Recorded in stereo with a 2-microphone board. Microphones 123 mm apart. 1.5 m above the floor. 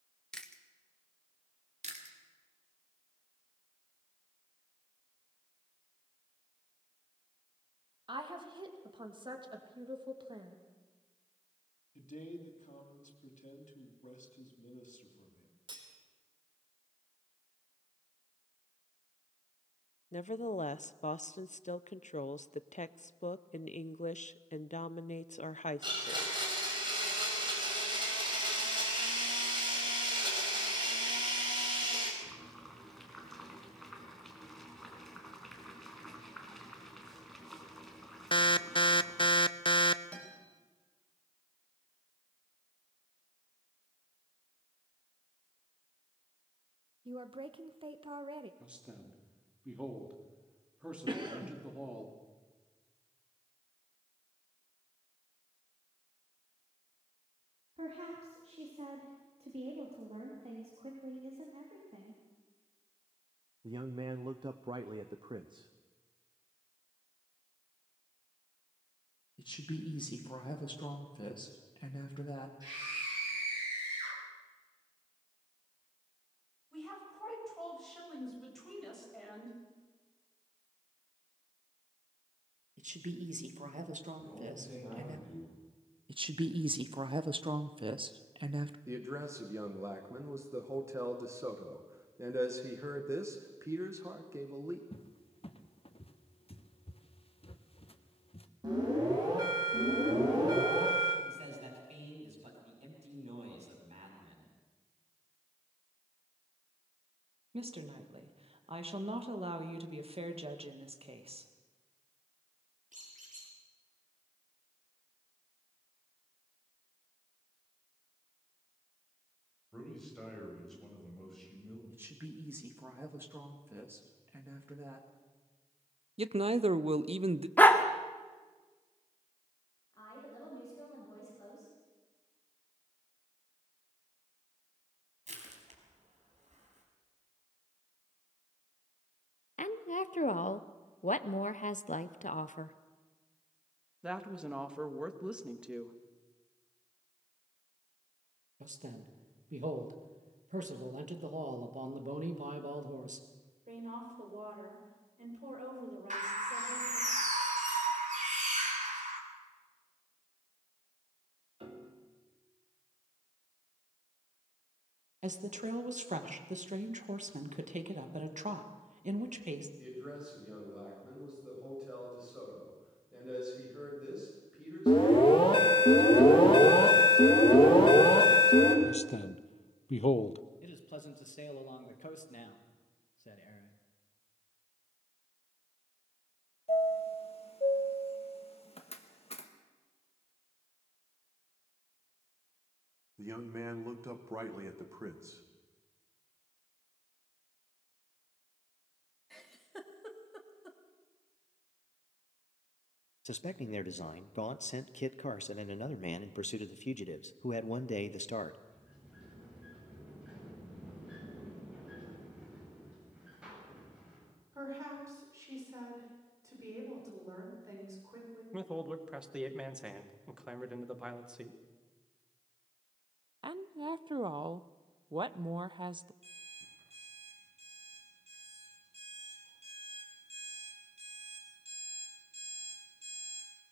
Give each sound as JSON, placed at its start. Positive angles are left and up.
{"t": 0.3, "sound": "chewing", "side_deg": 5, "distance_m": 1.4}
{"t": 1.8, "sound": "chewing", "side_deg": -65, "distance_m": 2.5}
{"t": 8.1, "sound": "a woman speaking", "side_deg": -40, "distance_m": 2.5}
{"t": 11.9, "sound": "a man speaking", "side_deg": 85, "distance_m": 3.0}
{"t": 15.7, "sound": "cutlery clinking", "side_deg": -40, "distance_m": 3.0}
{"t": 20.1, "sound": "a woman speaking", "side_deg": 75, "distance_m": 0.6}
{"t": 25.8, "sound": "a blender", "side_deg": -40, "distance_m": 5.0}
{"t": 32.2, "sound": "boiling", "side_deg": 0, "distance_m": 3.5}
{"t": 38.3, "sound": "an alarm", "side_deg": 40, "distance_m": 0.6}
{"t": 40.1, "sound": "a guitar", "side_deg": 10, "distance_m": 3.5}
{"t": 47.0, "sound": "a woman speaking", "side_deg": -45, "distance_m": 0.8}
{"t": 48.6, "sound": "a man speaking", "side_deg": -10, "distance_m": 2.5}
{"t": 51.1, "sound": "a cough", "side_deg": -40, "distance_m": 3.0}
{"t": 57.8, "sound": "a woman speaking", "side_deg": -55, "distance_m": 3.0}
{"t": 63.6, "sound": "a man speaking", "side_deg": -40, "distance_m": 0.7}
{"t": 69.4, "sound": "a woman speaking", "side_deg": 40, "distance_m": 1.7}
{"t": 72.6, "sound": "a scream", "side_deg": -35, "distance_m": 8.0}
{"t": 76.7, "sound": "a woman speaking", "side_deg": 5, "distance_m": 8.0}
{"t": 82.8, "sound": "a woman speaking", "side_deg": -80, "distance_m": 2.0}
{"t": 84.2, "sound": "a man speaking", "side_deg": -15, "distance_m": 9.5}
{"t": 86.1, "sound": "a woman speaking", "side_deg": -45, "distance_m": 0.9}
{"t": 88.9, "sound": "a man speaking", "side_deg": -20, "distance_m": 1.7}
{"t": 94.9, "sound": "a cupboard door", "side_deg": 50, "distance_m": 1.0}
{"t": 98.6, "sound": "an alarm", "side_deg": -30, "distance_m": 7.0}
{"t": 101.2, "sound": "a man speaking", "side_deg": -65, "distance_m": 6.0}
{"t": 107.5, "sound": "a woman speaking", "side_deg": -50, "distance_m": 1.8}
{"t": 112.9, "sound": "a squeak", "side_deg": -85, "distance_m": 10.0}
{"t": 119.7, "sound": "a man speaking", "side_deg": 0, "distance_m": 6.5}
{"t": 121.9, "sound": "a woman speaking", "side_deg": -20, "distance_m": 1.9}
{"t": 126.2, "sound": "a man speaking", "side_deg": -55, "distance_m": 0.7}
{"t": 127.6, "sound": "a dog barking", "side_deg": 15, "distance_m": 1.4}
{"t": 129.9, "sound": "a woman speaking", "side_deg": 30, "distance_m": 8.0}
{"t": 135.3, "sound": "crushing", "side_deg": -70, "distance_m": 3.5}
{"t": 139.6, "sound": "a woman speaking", "side_deg": 90, "distance_m": 0.8}
{"t": 144.0, "sound": "a woman speaking", "side_deg": -5, "distance_m": 1.6}
{"t": 148.6, "sound": "a man speaking", "side_deg": -85, "distance_m": 1.9}
{"t": 153.7, "sound": "a woman speaking", "side_deg": -80, "distance_m": 5.5}
{"t": 156.1, "sound": "a bird", "side_deg": -80, "distance_m": 3.0}
{"t": 161.6, "sound": "a piano", "side_deg": -50, "distance_m": 3.0}
{"t": 165.2, "sound": "a woman speaking", "side_deg": -75, "distance_m": 1.7}
{"t": 169.8, "sound": "a man speaking", "side_deg": -5, "distance_m": 7.5}
{"t": 174.9, "sound": "an alarm", "side_deg": 45, "distance_m": 2.5}
{"t": 178.8, "sound": "a man speaking", "side_deg": 60, "distance_m": 0.7}
{"t": 180.6, "sound": "a man speaking", "side_deg": 85, "distance_m": 1.7}
{"t": 186.7, "sound": "a chime", "side_deg": 55, "distance_m": 1.4}
{"t": 193.2, "sound": "a man speaking", "side_deg": -25, "distance_m": 1.6}
{"t": 199.3, "sound": "a giggle", "side_deg": 0, "distance_m": 1.8}
{"t": 203.2, "sound": "a man speaking", "side_deg": 70, "distance_m": 0.8}
{"t": 208.7, "sound": "a sliding door", "side_deg": -10, "distance_m": 8.0}
{"t": 214.5, "sound": "a woman speaking", "side_deg": -25, "distance_m": 5.5}
{"t": 218.5, "sound": "a man speaking", "side_deg": -5, "distance_m": 1.7}
{"t": 223.4, "sound": "a woman speaking", "side_deg": -40, "distance_m": 0.5}
{"t": 226.2, "sound": "an alarm clock", "side_deg": -55, "distance_m": 7.5}